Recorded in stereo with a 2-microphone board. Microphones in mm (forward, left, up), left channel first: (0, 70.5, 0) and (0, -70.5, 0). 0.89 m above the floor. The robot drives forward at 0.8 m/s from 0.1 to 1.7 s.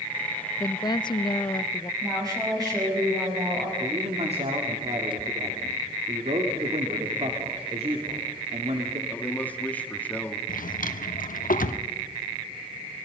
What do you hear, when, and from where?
0.6 s a woman speaking: 25° left (ahead or behind), 0.7 m
2.0 s a woman speaking: 25° right (ahead or behind), 6 m
3.8 s a man speaking: 45° right (ahead or behind), 2 m
9.1 s a man speaking: 10° left (ahead or behind), 2 m
10.5 s a drawer: 75° left (ahead or behind), 1.0 m